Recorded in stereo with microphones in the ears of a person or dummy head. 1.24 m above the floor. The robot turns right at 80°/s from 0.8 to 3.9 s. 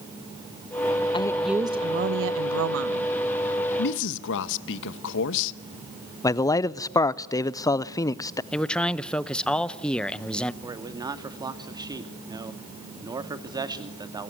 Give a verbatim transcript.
I used ammonia and bromine. Missus Grosbeak, of course. By the light of the sparks, David saw the phoenix st- They were trying to focus all fear and resentment. For it was not for flocks of sheep, no, nor for possessions that thou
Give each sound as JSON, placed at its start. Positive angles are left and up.
{"t": 1.1, "sound": "a woman speaking", "azimuth_deg": 155, "distance_m": 1.1}
{"t": 3.8, "sound": "a man speaking", "side_deg": 55, "distance_m": 1.0}
{"t": 6.2, "sound": "a man speaking", "side_deg": 15, "distance_m": 0.5}
{"t": 8.5, "sound": "a man speaking", "side_deg": 5, "distance_m": 0.8}
{"t": 10.6, "sound": "a man speaking", "side_deg": -15, "distance_m": 1.8}